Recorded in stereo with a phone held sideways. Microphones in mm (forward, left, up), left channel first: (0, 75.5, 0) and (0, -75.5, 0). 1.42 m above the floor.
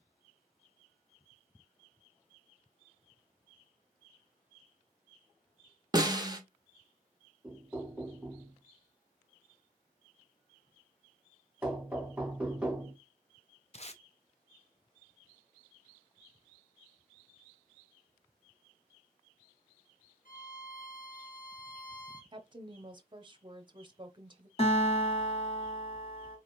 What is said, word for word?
Captain Nemo's first words were spoken to the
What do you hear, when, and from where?
5.9 s a snare drum: 25° right (ahead or behind), 0.9 m
7.4 s knocking: 10° right (ahead or behind), 1.2 m
13.7 s tape being pulled: 45° left (ahead or behind), 0.6 m
20.2 s a violin: 65° left (ahead or behind), 0.8 m
22.3 s a woman speaking: 30° right (ahead or behind), 0.7 m
24.6 s a guitar: 45° left (ahead or behind), 2.5 m